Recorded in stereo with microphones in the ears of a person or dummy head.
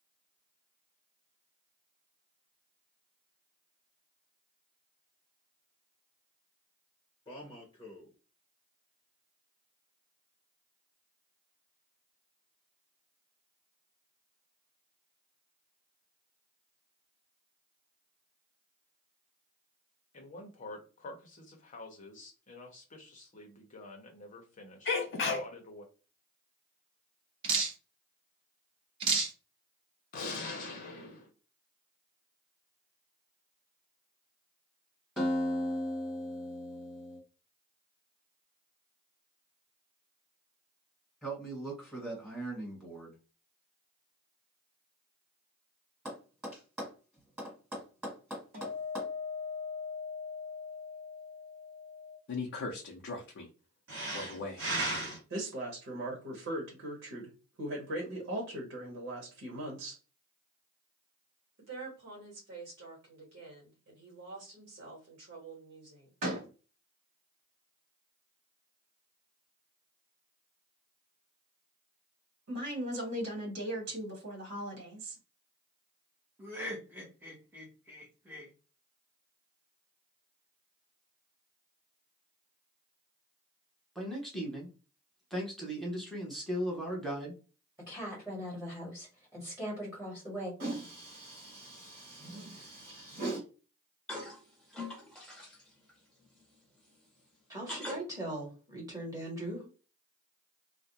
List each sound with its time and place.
7.2 s a man speaking: 20° left (ahead or behind), 0.8 m
20.1 s a man speaking: 40° left (ahead or behind), 0.7 m
24.9 s a sneeze: 70° left (ahead or behind), 1.0 m
27.4 s dripping: 35° right (ahead or behind), 0.7 m
30.1 s a gunshot: 55° left (ahead or behind), 0.7 m
35.2 s a guitar: centre (ahead or behind), 1.5 m
41.2 s a man speaking: centre (ahead or behind), 1.4 m
46.0 s tapping: 5° right (ahead or behind), 1.5 m
48.5 s a guitar: 45° right (ahead or behind), 1.2 m
52.3 s a man speaking: 70° left (ahead or behind), 0.5 m
53.9 s breathing: 70° right (ahead or behind), 1.5 m
55.3 s a woman speaking: 75° right (ahead or behind), 1.0 m
61.6 s a woman speaking: 60° right (ahead or behind), 1.2 m
66.2 s a door slam: 45° right (ahead or behind), 1.4 m
72.5 s a woman speaking: 65° right (ahead or behind), 1.4 m
76.4 s laughter: 10° right (ahead or behind), 0.9 m
84.0 s a man speaking: 5° left (ahead or behind), 1.0 m
87.8 s a woman speaking: 5° right (ahead or behind), 1.3 m
90.6 s a whoosh: 55° right (ahead or behind), 1.6 m
94.1 s a toilet flushing: 5° left (ahead or behind), 0.7 m
97.5 s a woman speaking: 15° right (ahead or behind), 1.3 m